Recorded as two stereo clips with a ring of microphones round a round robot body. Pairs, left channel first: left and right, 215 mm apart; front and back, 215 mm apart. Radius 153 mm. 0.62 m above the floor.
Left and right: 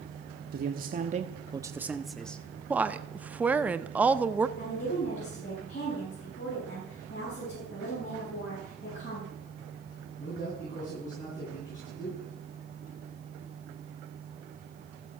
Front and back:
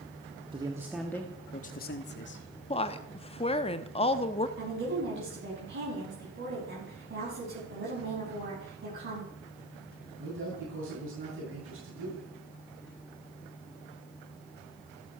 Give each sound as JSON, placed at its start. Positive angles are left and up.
{"t": 0.5, "sound": "a man speaking", "azimuth_deg": -115, "distance_m": 1.4}
{"t": 2.7, "sound": "a woman speaking", "azimuth_deg": -15, "distance_m": 1.0}
{"t": 4.6, "sound": "a woman speaking", "azimuth_deg": 155, "distance_m": 6.0}
{"t": 10.2, "sound": "a man speaking", "azimuth_deg": 160, "distance_m": 9.5}